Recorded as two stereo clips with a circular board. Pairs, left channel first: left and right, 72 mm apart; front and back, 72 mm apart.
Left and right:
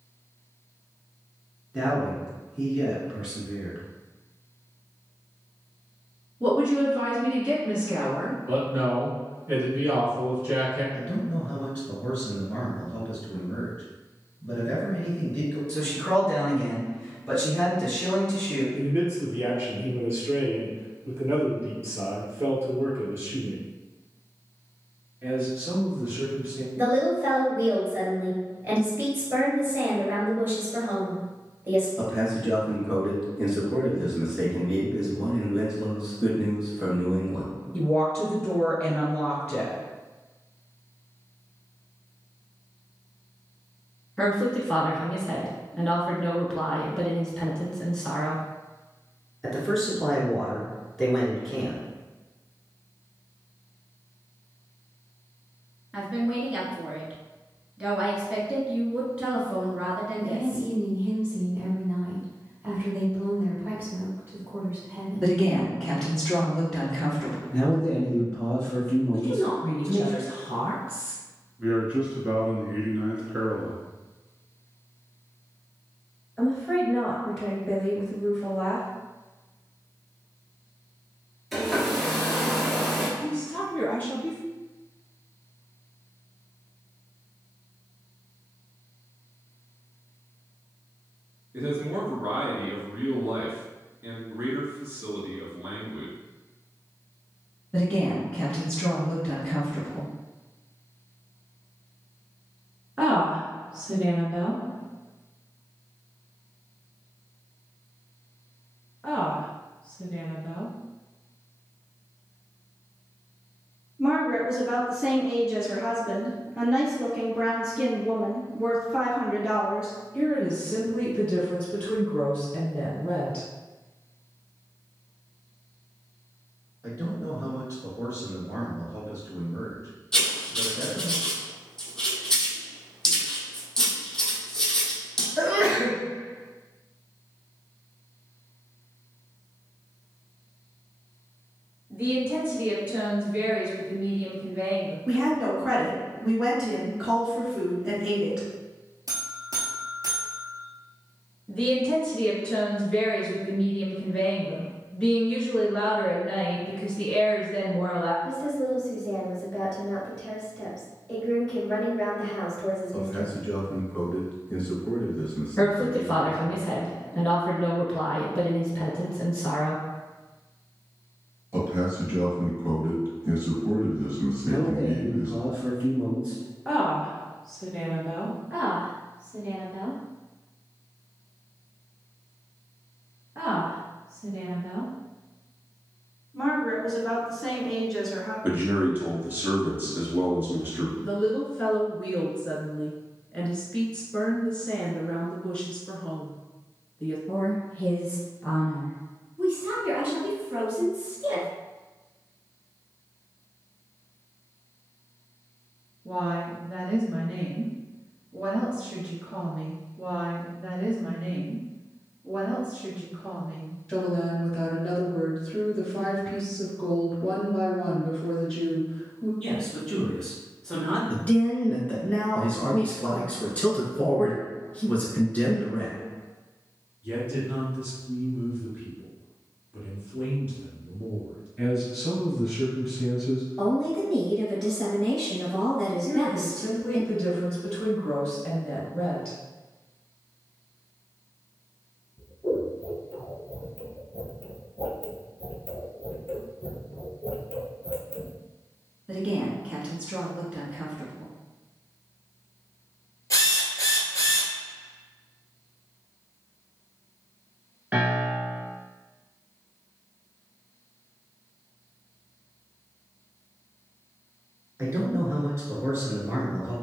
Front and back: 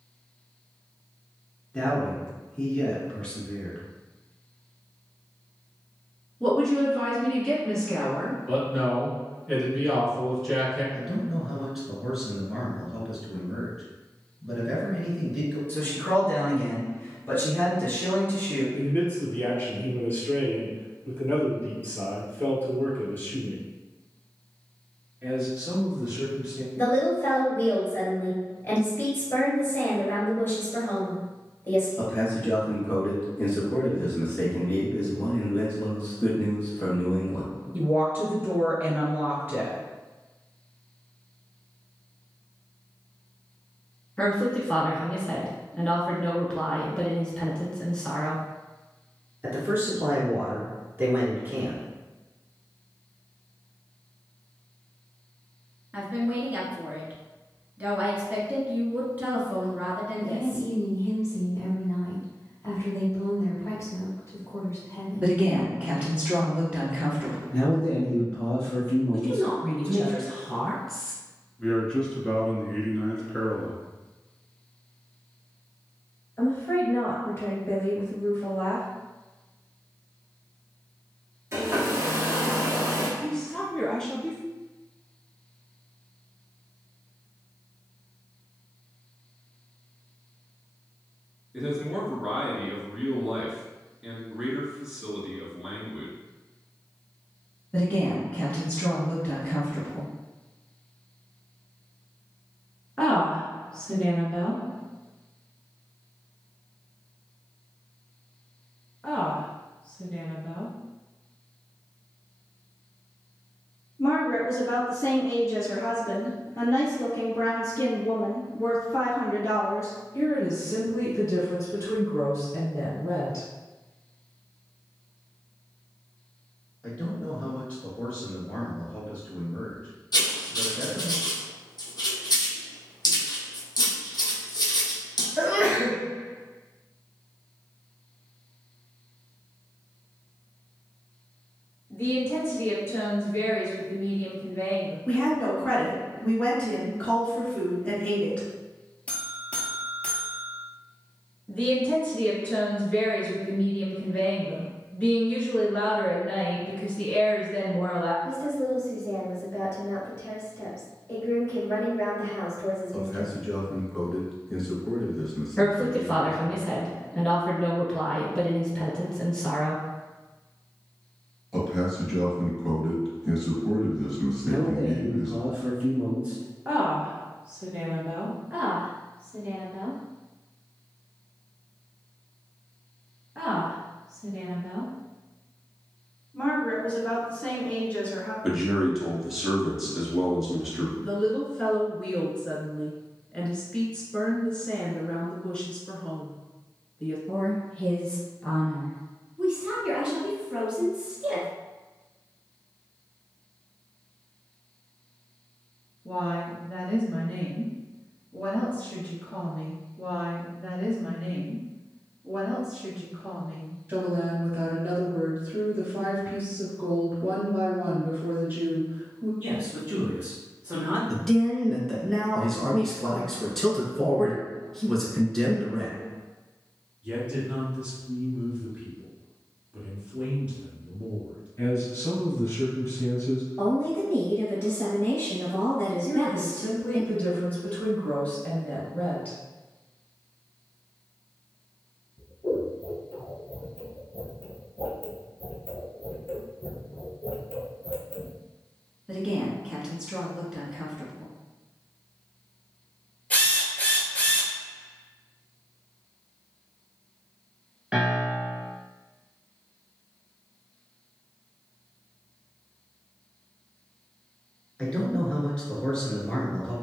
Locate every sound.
1.7 s a man speaking: 35° right, 1.2 m
6.4 s a woman speaking: 65° right, 1.6 m
8.5 s a man speaking: 90° right, 1.8 m
10.9 s a man speaking: 105° left, 1.4 m
15.7 s a man speaking: 20° left, 1.9 m
18.7 s a man speaking: 50° right, 2.0 m
25.2 s a man speaking: 120° right, 1.8 m
26.8 s a woman speaking: 40° right, 1.9 m
32.0 s a man speaking: 15° right, 1.2 m
37.7 s a woman speaking: 155° left, 1.8 m
44.2 s a woman speaking: 35° left, 1.1 m
49.4 s a man speaking: 175° left, 1.4 m
55.9 s a woman speaking: 155° right, 1.2 m
60.2 s a woman speaking: 35° right, 1.9 m
65.2 s a woman speaking: 170° left, 1.1 m
67.5 s a man speaking: 45° left, 1.5 m
69.1 s a woman speaking: 90° left, 1.1 m
71.6 s a man speaking: 55° right, 1.1 m
76.4 s a woman speaking: 5° left, 1.8 m
81.5 s a hair dryer: 175° left, 1.0 m
83.2 s a woman speaking: 65° left, 1.3 m
91.5 s a man speaking: 105° right, 1.2 m
97.7 s a woman speaking: 30° left, 1.4 m
103.0 s a woman speaking: 45° right, 1.3 m
109.0 s a woman speaking: 45° left, 1.3 m
114.0 s a woman speaking: 20° right, 1.9 m
120.1 s a woman speaking: 25° left, 1.8 m
126.8 s a man speaking: 55° right, 1.4 m
130.1 s writing: 10° left, 0.9 m
135.4 s a sneeze: 150° right, 1.1 m
141.9 s a woman speaking: 30° right, 1.7 m
145.1 s a woman speaking: 30° right, 1.4 m
149.1 s a buzzer: 65° right, 0.9 m
151.5 s a woman speaking: 35° left, 1.1 m
158.2 s a woman speaking: 10° left, 1.6 m
162.9 s a man speaking: 80° left, 1.1 m
165.6 s a woman speaking: 55° left, 1.1 m
171.5 s a man speaking: 95° right, 1.7 m
174.4 s a man speaking: 145° right, 1.8 m
176.7 s a woman speaking: 170° left, 1.2 m
178.5 s a woman speaking: 145° right, 1.6 m
183.3 s a woman speaking: 100° right, 1.8 m
186.3 s a woman speaking: 10° left, 1.1 m
188.4 s a man speaking: 105° right, 1.2 m
191.0 s a woman speaking: 45° left, 1.1 m
197.3 s a woman speaking: 55° left, 1.2 m
199.4 s a woman speaking: 120° right, 1.4 m
206.1 s a woman speaking: 25° right, 1.2 m
210.0 s a woman speaking: 120° right, 1.4 m
213.9 s a woman speaking: 160° left, 1.7 m
219.4 s a man speaking: 160° left, 1.3 m
221.1 s a man speaking: 80° left, 1.1 m
227.0 s a man speaking: 125° right, 1.7 m
231.6 s a man speaking: straight ahead, 1.8 m
233.6 s a woman speaking: straight ahead, 1.9 m
236.1 s a woman speaking: 30° left, 1.6 m
242.2 s scissors: 40° left, 0.9 m
249.1 s a woman speaking: 125° right, 1.1 m
253.3 s a drill: 65° left, 0.7 m
257.9 s a piano: 125° right, 0.7 m
264.8 s a man speaking: 65° right, 1.3 m